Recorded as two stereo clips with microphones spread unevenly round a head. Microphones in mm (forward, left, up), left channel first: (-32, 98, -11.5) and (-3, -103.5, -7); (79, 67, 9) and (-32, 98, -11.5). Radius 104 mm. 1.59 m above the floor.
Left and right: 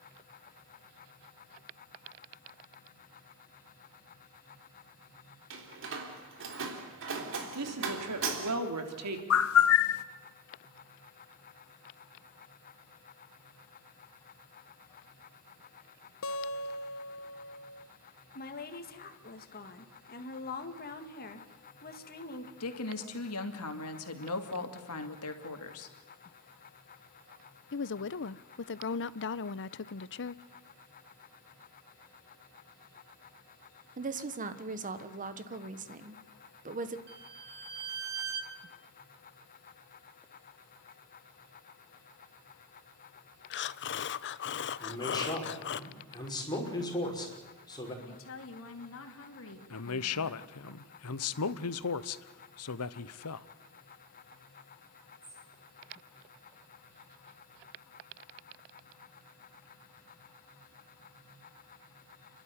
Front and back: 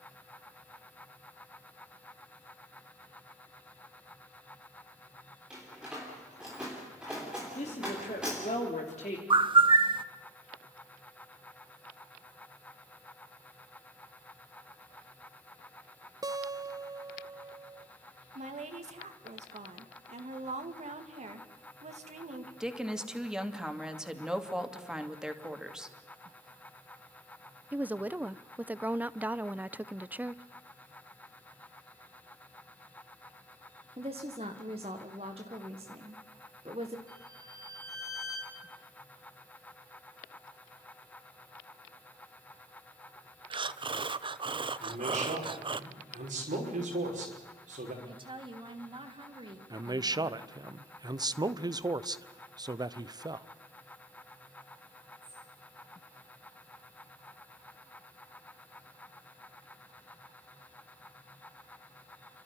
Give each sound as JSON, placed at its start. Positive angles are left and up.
{"t": 5.5, "sound": "a door slam", "azimuth_deg": -110, "distance_m": 3.5}
{"t": 7.5, "sound": "a woman speaking", "azimuth_deg": -70, "distance_m": 3.5}
{"t": 9.3, "sound": "a bird", "azimuth_deg": 115, "distance_m": 1.0}
{"t": 16.2, "sound": "a guitar", "azimuth_deg": 100, "distance_m": 0.9}
{"t": 18.4, "sound": "a woman speaking", "azimuth_deg": 145, "distance_m": 1.9}
{"t": 22.6, "sound": "a woman speaking", "azimuth_deg": 80, "distance_m": 2.5}
{"t": 27.7, "sound": "a woman speaking", "azimuth_deg": 85, "distance_m": 0.7}
{"t": 34.0, "sound": "a woman speaking", "azimuth_deg": -135, "distance_m": 1.5}
{"t": 37.1, "sound": "a violin", "azimuth_deg": -120, "distance_m": 3.0}
{"t": 43.5, "sound": "breathing", "azimuth_deg": 115, "distance_m": 0.7}
{"t": 44.8, "sound": "a man speaking", "azimuth_deg": 170, "distance_m": 5.5}
{"t": 48.0, "sound": "a woman speaking", "azimuth_deg": 120, "distance_m": 3.0}
{"t": 49.7, "sound": "a man speaking", "azimuth_deg": 110, "distance_m": 0.9}
{"t": 55.2, "sound": "a bird", "azimuth_deg": -155, "distance_m": 7.0}